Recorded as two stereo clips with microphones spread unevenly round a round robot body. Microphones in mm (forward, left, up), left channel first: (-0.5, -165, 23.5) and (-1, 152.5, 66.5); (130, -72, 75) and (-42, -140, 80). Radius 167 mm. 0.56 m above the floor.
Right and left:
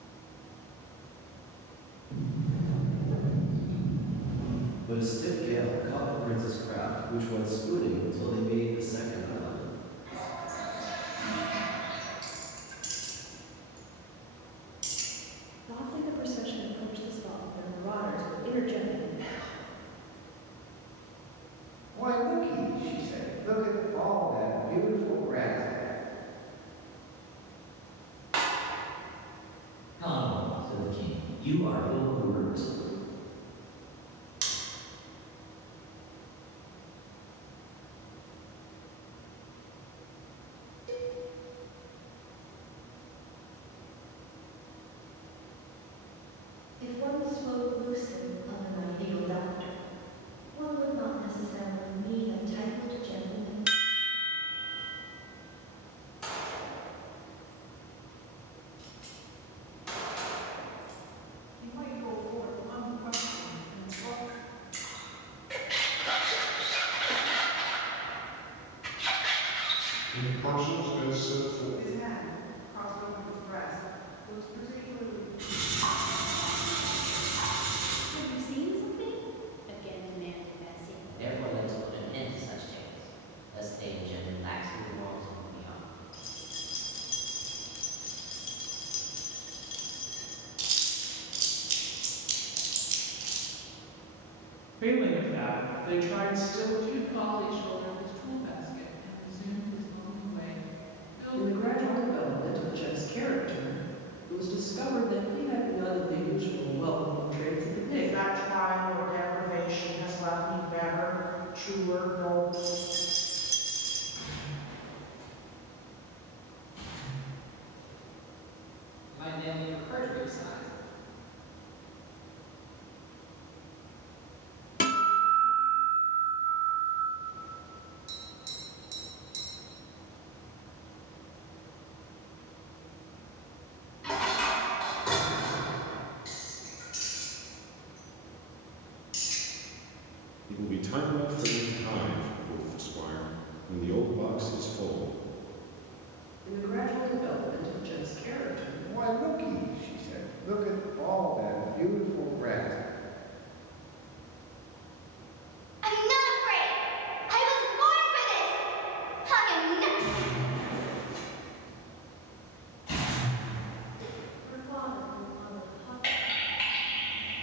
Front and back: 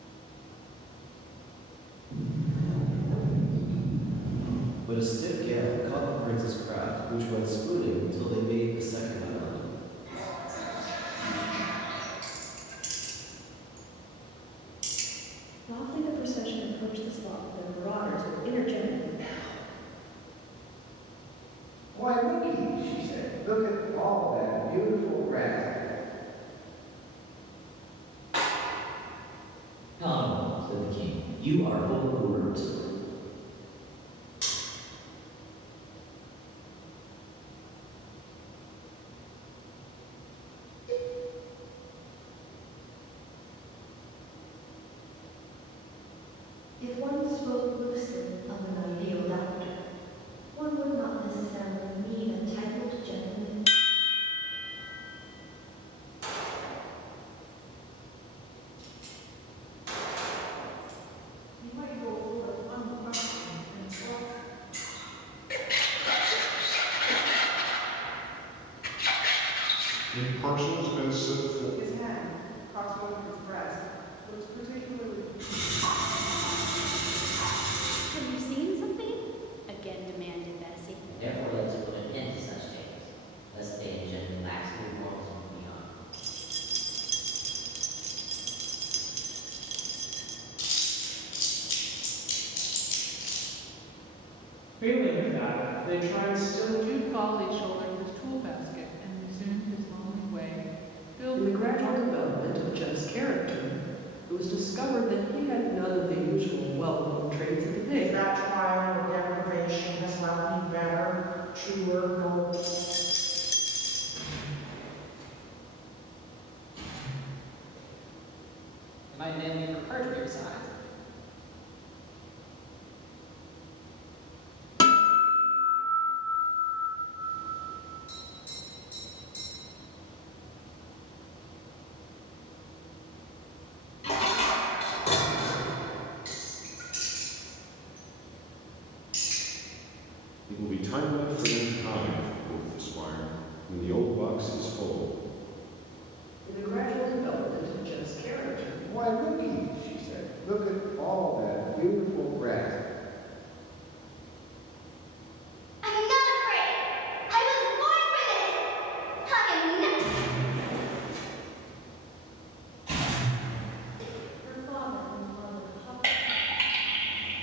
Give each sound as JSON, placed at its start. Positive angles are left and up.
{"t": 2.1, "sound": "a sliding door", "azimuth_deg": 155, "distance_m": 1.7}
{"t": 4.9, "sound": "a man speaking", "azimuth_deg": -115, "distance_m": 1.2}
{"t": 10.1, "sound": "a toilet flushing", "azimuth_deg": 145, "distance_m": 1.8}
{"t": 12.2, "sound": "keys jangling", "azimuth_deg": 170, "distance_m": 0.5}
{"t": 15.7, "sound": "a woman speaking", "azimuth_deg": 20, "distance_m": 0.7}
{"t": 19.2, "sound": "whispering", "azimuth_deg": 140, "distance_m": 1.4}
{"t": 21.9, "sound": "a man speaking", "azimuth_deg": 80, "distance_m": 1.7}
{"t": 28.3, "sound": "a snare drum", "azimuth_deg": 135, "distance_m": 1.0}
{"t": 30.0, "sound": "a man speaking", "azimuth_deg": -110, "distance_m": 1.8}
{"t": 34.4, "sound": "scissors", "azimuth_deg": 105, "distance_m": 1.2}
{"t": 40.9, "sound": "a cowbell", "azimuth_deg": 65, "distance_m": 0.9}
{"t": 46.8, "sound": "a woman speaking", "azimuth_deg": 135, "distance_m": 1.7}
{"t": 53.7, "sound": "a chime", "azimuth_deg": -5, "distance_m": 0.5}
{"t": 56.2, "sound": "a gunshot", "azimuth_deg": -175, "distance_m": 0.9}
{"t": 61.6, "sound": "a woman speaking", "azimuth_deg": 115, "distance_m": 1.9}
{"t": 63.1, "sound": "a splash", "azimuth_deg": 140, "distance_m": 1.1}
{"t": 65.5, "sound": "a squeak", "azimuth_deg": -5, "distance_m": 0.5}
{"t": 70.1, "sound": "a man speaking", "azimuth_deg": -65, "distance_m": 1.4}
{"t": 71.8, "sound": "a woman speaking", "azimuth_deg": -105, "distance_m": 1.3}
{"t": 75.4, "sound": "cutlery clinking", "azimuth_deg": 120, "distance_m": 1.7}
{"t": 78.1, "sound": "a woman speaking", "azimuth_deg": -60, "distance_m": 0.7}
{"t": 81.0, "sound": "a man speaking", "azimuth_deg": 75, "distance_m": 1.5}
{"t": 86.1, "sound": "keys jangling", "azimuth_deg": -110, "distance_m": 0.5}
{"t": 90.6, "sound": "chewing", "azimuth_deg": 35, "distance_m": 0.6}
{"t": 94.8, "sound": "a woman speaking", "azimuth_deg": 135, "distance_m": 1.0}
{"t": 96.8, "sound": "a woman speaking", "azimuth_deg": -75, "distance_m": 0.8}
{"t": 101.4, "sound": "a woman speaking", "azimuth_deg": -85, "distance_m": 1.0}
{"t": 107.9, "sound": "a woman speaking", "azimuth_deg": -150, "distance_m": 1.9}
{"t": 112.5, "sound": "keys jangling", "azimuth_deg": 5, "distance_m": 0.6}
{"t": 114.2, "sound": "a splash", "azimuth_deg": -100, "distance_m": 1.9}
{"t": 119.1, "sound": "a man speaking", "azimuth_deg": -75, "distance_m": 1.4}
{"t": 124.8, "sound": "a guitar", "azimuth_deg": -45, "distance_m": 1.0}
{"t": 128.1, "sound": "tapping", "azimuth_deg": 95, "distance_m": 0.8}
{"t": 134.0, "sound": "dishes clattering", "azimuth_deg": -15, "distance_m": 0.7}
{"t": 136.2, "sound": "keys jangling", "azimuth_deg": -75, "distance_m": 1.7}
{"t": 140.5, "sound": "a man speaking", "azimuth_deg": 125, "distance_m": 0.6}
{"t": 146.4, "sound": "a woman speaking", "azimuth_deg": 100, "distance_m": 1.9}
{"t": 148.9, "sound": "a man speaking", "azimuth_deg": 50, "distance_m": 0.6}
{"t": 155.8, "sound": "a shout", "azimuth_deg": 115, "distance_m": 0.8}
{"t": 160.0, "sound": "a splash", "azimuth_deg": -105, "distance_m": 1.7}
{"t": 164.4, "sound": "a woman speaking", "azimuth_deg": -60, "distance_m": 1.0}
{"t": 166.0, "sound": "typing on a keyboard", "azimuth_deg": -85, "distance_m": 1.0}